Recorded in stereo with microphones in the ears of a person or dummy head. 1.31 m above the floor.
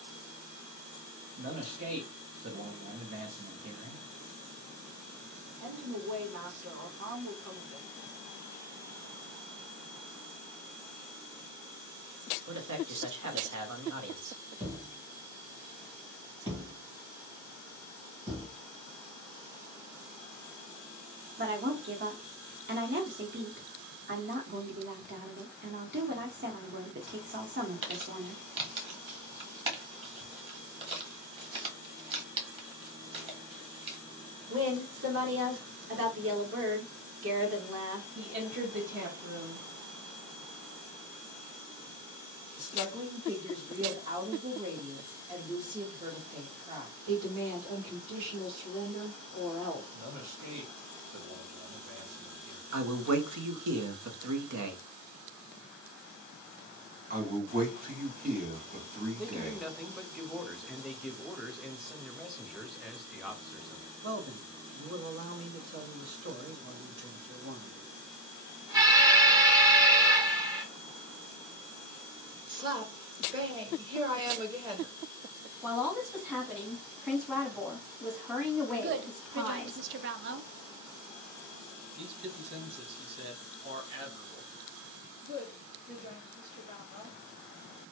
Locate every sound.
1.4 s a man speaking: 40° right (ahead or behind), 0.7 m
5.6 s a woman speaking: 65° right (ahead or behind), 1.6 m
12.5 s a man speaking: 75° right (ahead or behind), 0.9 m
14.6 s a thud: 35° right (ahead or behind), 2.0 m
21.4 s a woman speaking: 45° right (ahead or behind), 0.9 m
27.8 s crumpling: 30° right (ahead or behind), 1.1 m
34.5 s a woman speaking: 65° right (ahead or behind), 1.7 m
38.1 s a woman speaking: 55° right (ahead or behind), 0.8 m
42.5 s a woman speaking: 25° right (ahead or behind), 0.7 m
47.1 s a woman speaking: 80° right, 1.7 m
49.9 s a man speaking: 70° right (ahead or behind), 1.0 m
52.7 s a man speaking: 75° right (ahead or behind), 0.7 m
57.1 s a man speaking: 30° right (ahead or behind), 0.7 m
59.2 s a man speaking: centre (ahead or behind), 0.7 m
64.0 s a man speaking: 55° right (ahead or behind), 0.8 m
68.7 s an alarm: 25° right (ahead or behind), 0.7 m
72.5 s a woman speaking: 20° right (ahead or behind), 0.7 m
75.6 s a woman speaking: 5° left (ahead or behind), 1.0 m
78.8 s a woman speaking: 60° right (ahead or behind), 0.5 m
82.0 s a man speaking: 30° right (ahead or behind), 1.1 m
85.2 s a woman speaking: 50° right (ahead or behind), 1.8 m